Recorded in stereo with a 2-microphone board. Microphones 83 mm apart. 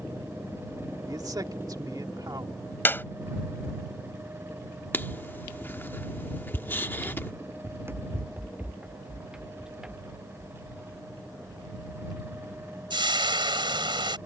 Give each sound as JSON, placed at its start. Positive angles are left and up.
{"t": 1.1, "sound": "a man speaking", "side_deg": -50}
{"t": 2.9, "sound": "a clap", "side_deg": 25}
{"t": 4.9, "sound": "writing", "side_deg": 25}
{"t": 7.6, "sound": "running footsteps", "side_deg": -35}
{"t": 12.9, "sound": "frying", "side_deg": -75}